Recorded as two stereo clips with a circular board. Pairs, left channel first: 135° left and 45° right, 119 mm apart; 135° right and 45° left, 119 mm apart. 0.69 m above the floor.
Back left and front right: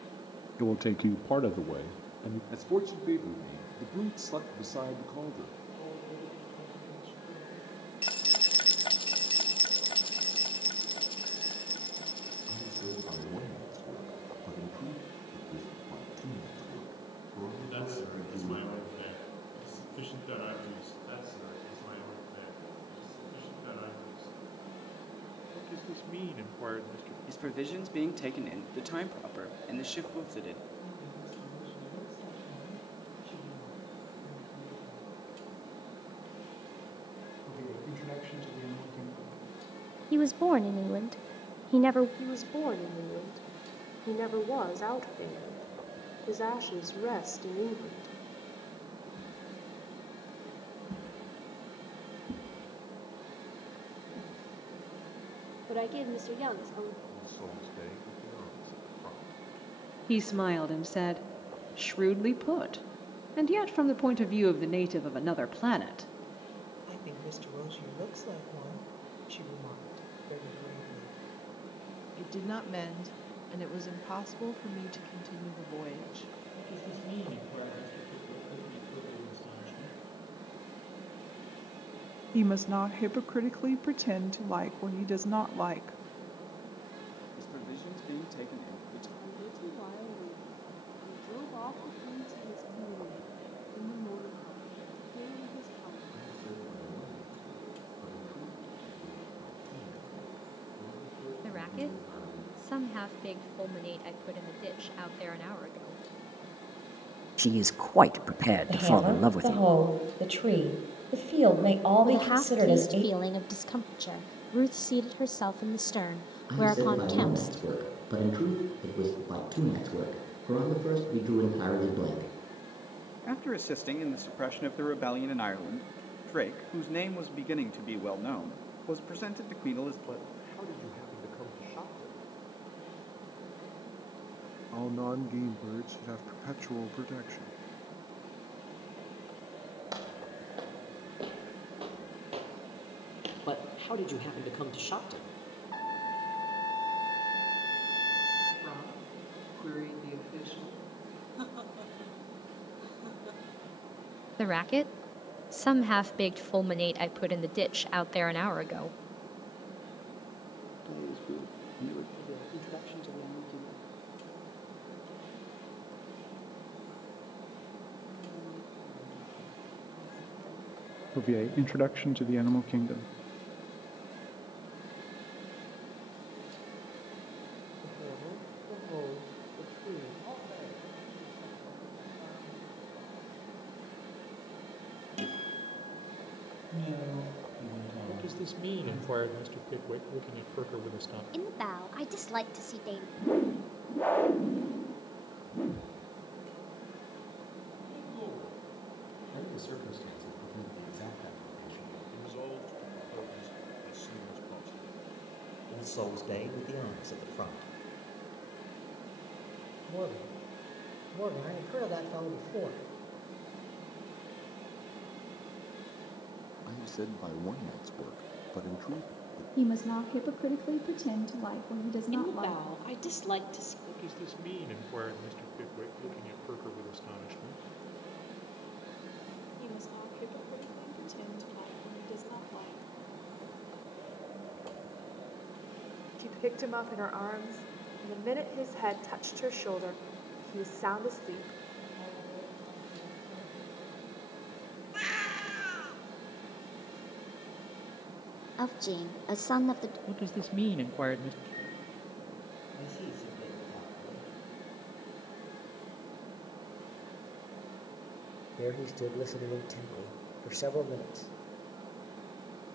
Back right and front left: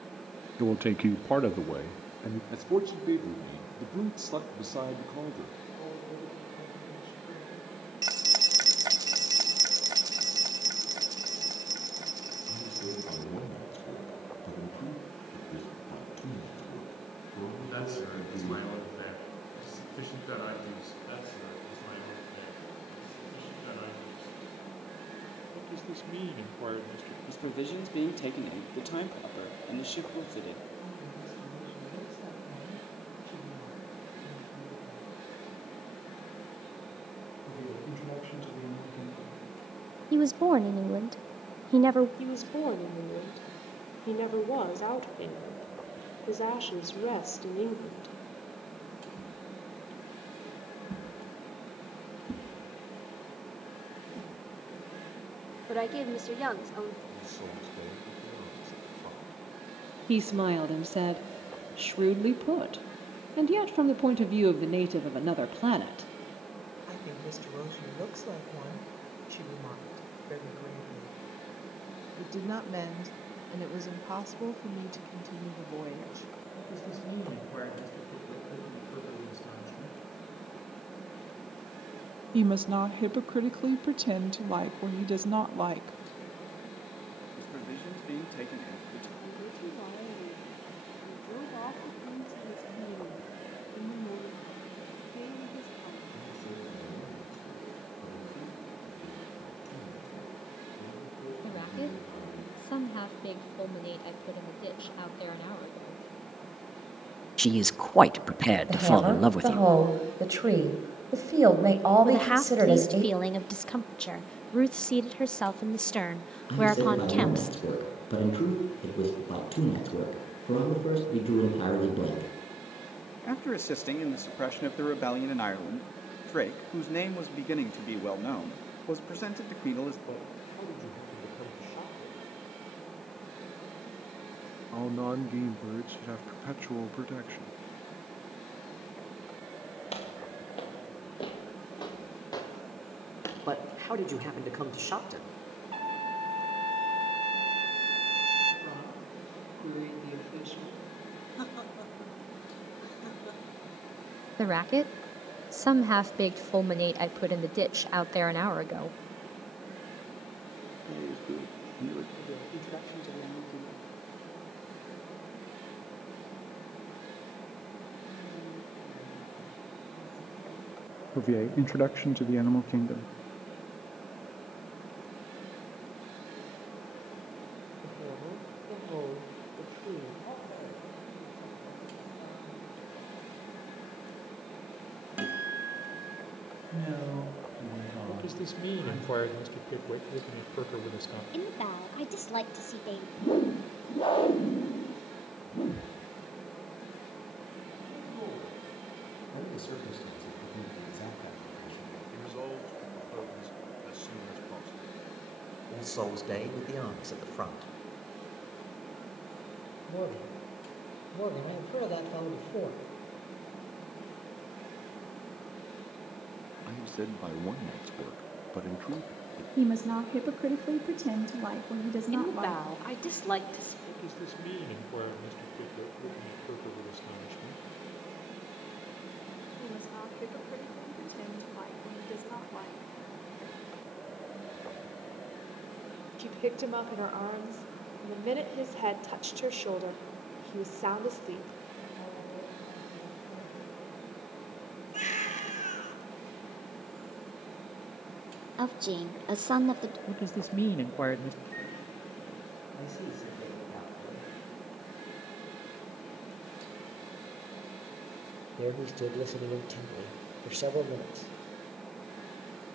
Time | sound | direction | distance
0.6 | a man speaking | 80° left | 0.6 m
2.5 | a man speaking | straight ahead | 1.6 m
5.8 | a woman speaking | 175° left | 8 m
8.0 | keys jangling | 100° left | 0.6 m
12.5 | a man speaking | 105° right | 6 m
17.7 | a man speaking | 165° left | 6.5 m
21.1 | a man speaking | 95° right | 8.5 m
25.5 | a man speaking | 25° left | 1.4 m
27.3 | a man speaking | 130° right | 1.6 m
30.8 | a woman speaking | 110° left | 4.5 m
37.5 | a man speaking | 130° right | 7 m
40.1 | a woman speaking | 30° left | 0.6 m
42.2 | a woman speaking | 160° right | 1.6 m
49.1 | a whoosh | 45° right | 6.5 m
55.7 | a woman speaking | 40° right | 1.7 m
57.1 | a man speaking | 60° left | 3 m
60.1 | a woman speaking | 50° left | 0.9 m
66.9 | a woman speaking | 20° right | 2.5 m
72.2 | a woman speaking | 60° left | 1.1 m
76.5 | a man speaking | 160° left | 7 m
82.3 | a woman speaking | 20° left | 0.8 m
87.4 | a man speaking | 160° left | 1.3 m
89.2 | a woman speaking | 170° right | 1.5 m
96.1 | a man speaking | 120° right | 8.5 m
101.4 | a woman speaking | 125° right | 0.9 m
107.4 | a man speaking | 55° right | 0.5 m
108.7 | a woman speaking | 20° right | 3 m
112.0 | a woman speaking | 150° left | 0.7 m
116.5 | a man speaking | 100° right | 8 m
123.3 | a man speaking | 175° right | 1.1 m
130.1 | a man speaking | 150° right | 2.0 m
134.7 | a man speaking | 15° right | 0.6 m
139.9 | footsteps | 105° right | 4.5 m
143.5 | a man speaking | 105° left | 2.5 m
145.7 | a trumpet | 80° left | 3 m
148.6 | a woman speaking | 30° left | 8.5 m
151.4 | laughter | 85° right | 2 m
154.4 | a woman speaking | 45° left | 0.5 m
160.8 | a man speaking | 105° left | 1.5 m
162.2 | a man speaking | 170° left | 1.6 m
168.1 | a man speaking | 115° right | 8 m
171.2 | a man speaking | 160° right | 0.6 m
177.8 | a woman speaking | 5° right | 1.7 m
180.2 | a man speaking | 100° right | 3.5 m
185.2 | a guitar | 30° right | 4.5 m
186.7 | a man speaking | 25° right | 4.5 m
188.1 | a man speaking | 85° right | 2 m
191.3 | a woman speaking | 135° right | 0.9 m
193.2 | a whoosh | 155° right | 1.1 m
197.9 | a man speaking | 15° right | 5.5 m
199.3 | a man speaking | 175° right | 6 m
202.1 | a man speaking | 125° left | 2.5 m
205.7 | a man speaking | 135° left | 3.5 m
209.9 | a man speaking | 105° right | 3 m
216.7 | a man speaking | 115° left | 0.7 m
219.6 | a woman speaking | 105° left | 1.5 m
222.1 | a woman speaking | 150° left | 1.8 m
223.9 | a man speaking | 125° right | 2.5 m
229.6 | a woman speaking | 150° left | 2.5 m
236.2 | a woman speaking | 20° left | 1.7 m
242.0 | a woman speaking | 100° right | 6.5 m
244.9 | a baby crying | 130° right | 3.5 m
248.6 | a woman speaking | 85° left | 1.2 m
250.1 | a man speaking | 165° right | 0.8 m
251.4 | a microwave | 65° right | 6 m
252.8 | a man speaking | 165° left | 6.5 m
258.6 | a man speaking | 70° left | 2.0 m